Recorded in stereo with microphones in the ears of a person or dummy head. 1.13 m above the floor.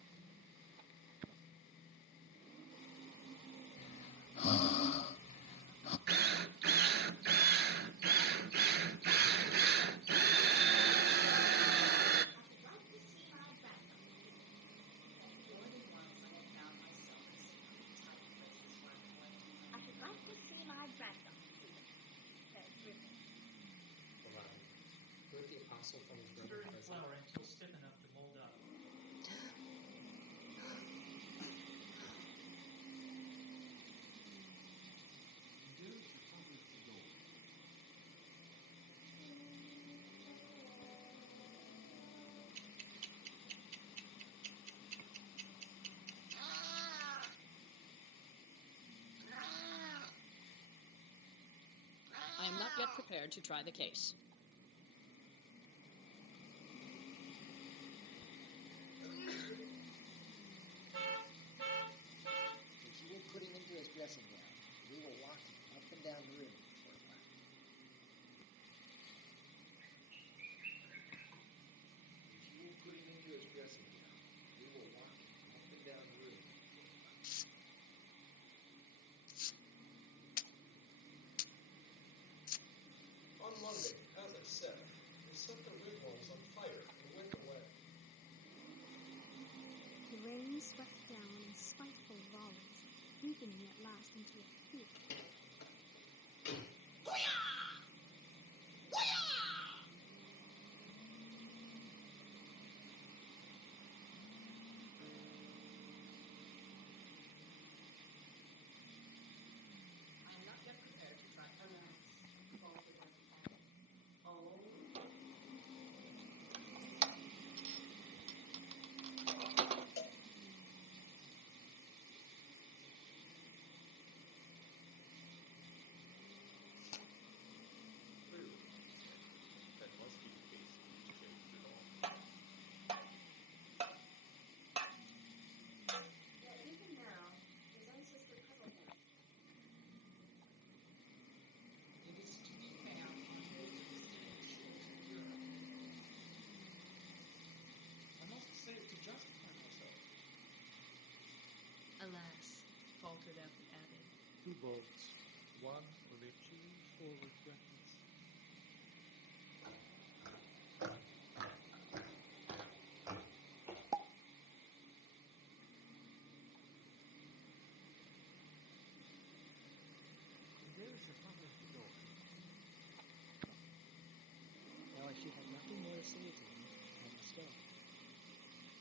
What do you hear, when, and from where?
3.8 s breathing: 35° left (ahead or behind), 0.6 m
6.1 s a drill: 55° right (ahead or behind), 0.7 m
12.3 s a woman speaking: 80° right, 4.5 m
15.4 s a woman speaking: 85° right, 6.5 m
19.7 s a woman speaking: 5° left (ahead or behind), 2 m
24.2 s a man speaking: 45° left (ahead or behind), 3.5 m
26.4 s a man speaking: 70° right (ahead or behind), 8 m
29.2 s a gasp: 25° left (ahead or behind), 1.8 m
31.4 s a snare drum: 10° left (ahead or behind), 5.5 m
35.6 s a man speaking: 55° right (ahead or behind), 2 m
39.2 s singing: 25° left (ahead or behind), 5 m
42.5 s ticking: 45° right (ahead or behind), 1.9 m
46.3 s a cat meowing: 60° right (ahead or behind), 1.1 m
52.4 s a woman speaking: 25° left (ahead or behind), 0.6 m
59.0 s a sneeze: 55° left (ahead or behind), 4.5 m
60.9 s an alarm: 80° right, 6.5 m
62.8 s a man speaking: 20° left (ahead or behind), 2 m
69.8 s a bird: 10° right (ahead or behind), 3 m
72.3 s a man speaking: 55° right (ahead or behind), 3.5 m
77.2 s tearing paper: 40° left (ahead or behind), 0.5 m
83.4 s a man speaking: 40° left (ahead or behind), 5.5 m
90.1 s a woman speaking: 10° left (ahead or behind), 0.5 m
95.0 s a door slam: 60° left (ahead or behind), 3 m
97.0 s a shout: 5° right (ahead or behind), 5 m
100.8 s a phone buzzing: 50° left (ahead or behind), 1.0 m
105.0 s a guitar: 70° right (ahead or behind), 3 m
110.2 s a woman speaking: 70° right (ahead or behind), 2.5 m
111.6 s a woman speaking: 75° right (ahead or behind), 5 m
115.0 s a squeak: 40° right (ahead or behind), 0.9 m
120.0 s a cowbell: 60° left (ahead or behind), 2 m
126.8 s tearing paper: 45° left (ahead or behind), 1.5 m
128.3 s a man speaking: 60° left (ahead or behind), 2 m
132.0 s tapping: 35° right (ahead or behind), 1.3 m
136.4 s a woman speaking: 20° right (ahead or behind), 10 m
142.0 s a woman speaking: 65° right (ahead or behind), 8 m
148.2 s a man speaking: 40° left (ahead or behind), 4.5 m
152.0 s a woman speaking: 5° right (ahead or behind), 1.5 m
154.4 s a man speaking: 75° right (ahead or behind), 0.7 m
156.4 s a woman speaking: 35° left (ahead or behind), 0.6 m
159.6 s footsteps: 60° right (ahead or behind), 4 m; by 164.1 s 10° right (ahead or behind), 4 m
163.9 s a pop: 15° right (ahead or behind), 0.7 m
170.6 s a man speaking: 20° right (ahead or behind), 0.9 m
174.9 s a man speaking: 35° right (ahead or behind), 0.5 m